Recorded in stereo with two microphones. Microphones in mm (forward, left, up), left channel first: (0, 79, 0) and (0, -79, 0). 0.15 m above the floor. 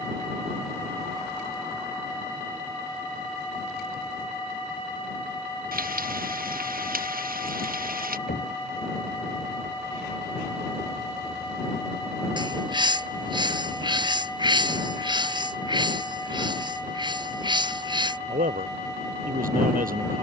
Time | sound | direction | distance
5.7 | frying | 65° right (ahead or behind) | ?
8.3 | knocking | 75° left (ahead or behind) | ?
12.4 | a bird | 30° right (ahead or behind) | ?
18.3 | a man speaking | 65° right (ahead or behind) | ?